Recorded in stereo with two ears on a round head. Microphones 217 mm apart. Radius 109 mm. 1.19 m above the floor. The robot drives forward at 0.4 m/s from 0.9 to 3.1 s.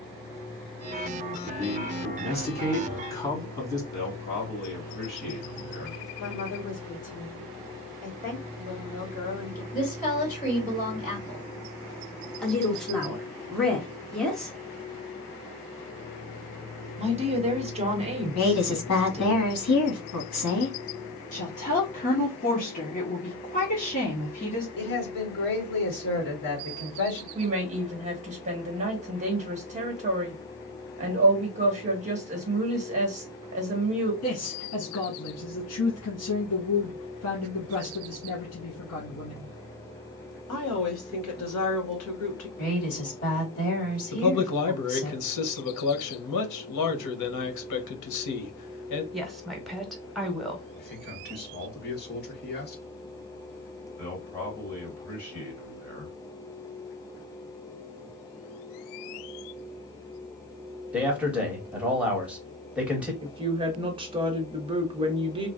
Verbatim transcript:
Domesticate a cub of this, they'll probably appreciate it here. My mother was good to me. I thanked the little mill girl and gave. This fell a tree belong apple. A little flower. Red, yes? My dear, there is John Ames. Great is as bad there as here, folks say. Shall tell Colonel Forster it will be quite a shame if he does. It has been gravely asserted that the confession. We may even have to spend the night in dangerous territory. And all because you're just as mulish as as a mule. This, as God lives, is the truth concerning the wound found in the breast of this never-to-be-forgotten woman. I always think it desirable to group together. Great is as bad there as here. The public library consists of a collection much larger than I expected to see. And yes, my pet, I will. You think I'm too small to be a soldier, he asked? They'll probably appreciate him there. Day after day, at all hours, they continue. You had not started the boat when you did.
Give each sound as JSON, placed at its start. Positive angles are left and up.
{"t": 1.4, "sound": "a man speaking", "side_deg": 10, "distance_m": 1.3}
{"t": 3.9, "sound": "a man speaking", "side_deg": 40, "distance_m": 1.4}
{"t": 6.2, "sound": "a woman speaking", "side_deg": 35, "distance_m": 1.8}
{"t": 9.7, "sound": "a woman speaking", "side_deg": 30, "distance_m": 2.5}
{"t": 12.4, "sound": "a woman speaking", "side_deg": 5, "distance_m": 1.2}
{"t": 17.0, "sound": "a woman speaking", "side_deg": -25, "distance_m": 1.1}
{"t": 18.4, "sound": "a woman speaking", "side_deg": 75, "distance_m": 1.6}
{"t": 21.3, "sound": "a woman speaking", "side_deg": 35, "distance_m": 1.0}
{"t": 24.8, "sound": "a man speaking", "side_deg": 50, "distance_m": 2.0}
{"t": 27.4, "sound": "a woman speaking", "side_deg": -30, "distance_m": 1.3}
{"t": 34.2, "sound": "a man speaking", "side_deg": 70, "distance_m": 1.2}
{"t": 40.5, "sound": "a woman speaking", "side_deg": 65, "distance_m": 2.0}
{"t": 42.6, "sound": "a woman speaking", "side_deg": 40, "distance_m": 2.5}
{"t": 44.1, "sound": "a man speaking", "side_deg": 85, "distance_m": 0.8}
{"t": 49.1, "sound": "a woman speaking", "side_deg": 0, "distance_m": 0.6}
{"t": 50.7, "sound": "a man speaking", "side_deg": 45, "distance_m": 1.5}
{"t": 54.0, "sound": "a man speaking", "side_deg": 25, "distance_m": 1.9}
{"t": 60.9, "sound": "a man speaking", "side_deg": -5, "distance_m": 1.4}
{"t": 63.2, "sound": "a woman speaking", "side_deg": -20, "distance_m": 0.9}